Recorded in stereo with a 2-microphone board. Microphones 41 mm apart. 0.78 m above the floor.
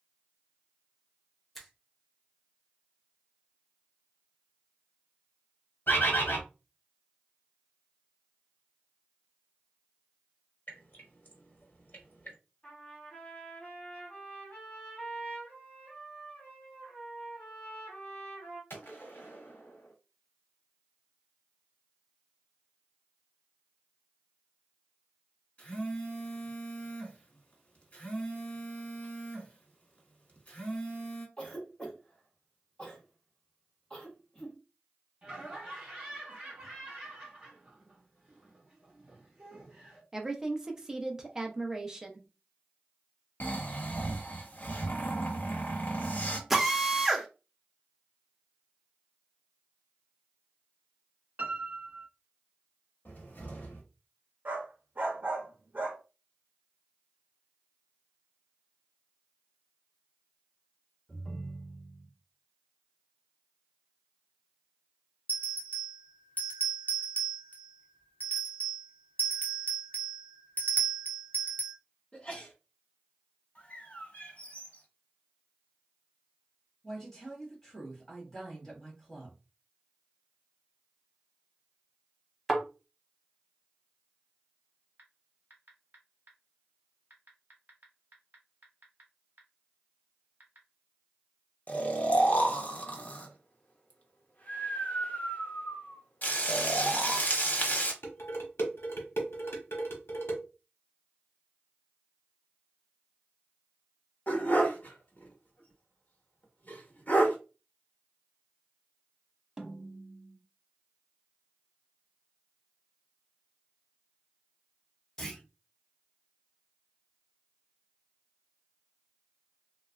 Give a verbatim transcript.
Everything succeeded to admiration. Why, to tell you the truth, I dined at my club.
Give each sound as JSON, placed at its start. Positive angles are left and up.
{"t": 1.6, "sound": "a finger snap", "side_deg": 5, "distance_m": 0.7}
{"t": 5.9, "sound": "a bird", "side_deg": 65, "distance_m": 1.1}
{"t": 10.7, "sound": "dripping", "side_deg": 40, "distance_m": 1.0}
{"t": 12.6, "sound": "a trumpet", "side_deg": 25, "distance_m": 1.5}
{"t": 18.7, "sound": "a gunshot", "side_deg": 80, "distance_m": 1.2}
{"t": 25.6, "sound": "a phone buzzing", "side_deg": 30, "distance_m": 1.2}
{"t": 31.4, "sound": "a cough", "side_deg": 25, "distance_m": 1.3}
{"t": 35.2, "sound": "laughter", "side_deg": -25, "distance_m": 1.0}
{"t": 40.1, "sound": "a woman speaking", "side_deg": -15, "distance_m": 0.5}
{"t": 43.4, "sound": "snoring", "side_deg": 45, "distance_m": 0.6}
{"t": 46.5, "sound": "a drill", "side_deg": -5, "distance_m": 0.6}
{"t": 51.4, "sound": "a piano", "side_deg": -50, "distance_m": 1.0}
{"t": 53.0, "sound": "a cupboard door", "side_deg": 45, "distance_m": 1.1}
{"t": 54.5, "sound": "a dog barking", "side_deg": -50, "distance_m": 0.8}
{"t": 61.1, "sound": "a ringtone", "side_deg": -5, "distance_m": 0.9}
{"t": 65.3, "sound": "a bell", "side_deg": 45, "distance_m": 0.6}
{"t": 72.1, "sound": "a sneeze", "side_deg": 25, "distance_m": 1.2}
{"t": 73.5, "sound": "a bird", "side_deg": 35, "distance_m": 0.8}
{"t": 76.8, "sound": "a woman speaking", "side_deg": 10, "distance_m": 1.6}
{"t": 82.5, "sound": "a thud", "side_deg": 0, "distance_m": 0.8}
{"t": 85.0, "sound": "typing on a keyboard", "side_deg": -50, "distance_m": 0.9}
{"t": 91.7, "sound": "snoring", "side_deg": 40, "distance_m": 0.6}
{"t": 96.2, "sound": "frying", "side_deg": 50, "distance_m": 0.7}
{"t": 98.0, "sound": "dishes clattering", "side_deg": 85, "distance_m": 1.1}
{"t": 104.3, "sound": "a dog barking", "side_deg": 40, "distance_m": 0.9}
{"t": 109.6, "sound": "a snare drum", "side_deg": -15, "distance_m": 0.7}
{"t": 115.2, "sound": "a clunk", "side_deg": 15, "distance_m": 1.3}